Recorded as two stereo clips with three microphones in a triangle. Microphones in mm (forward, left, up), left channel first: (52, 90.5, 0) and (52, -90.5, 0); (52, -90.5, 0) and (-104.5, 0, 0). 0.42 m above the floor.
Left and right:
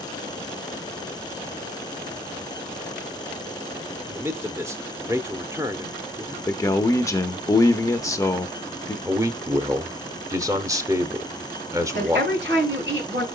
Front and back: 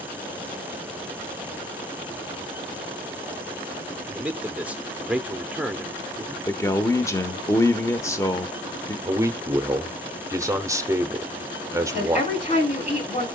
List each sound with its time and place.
4.1 s a man speaking: 135° right, 0.8 m
6.5 s a man speaking: 30° left, 0.9 m
9.1 s a man speaking: 145° right, 0.8 m
11.9 s a woman speaking: 80° right, 5 m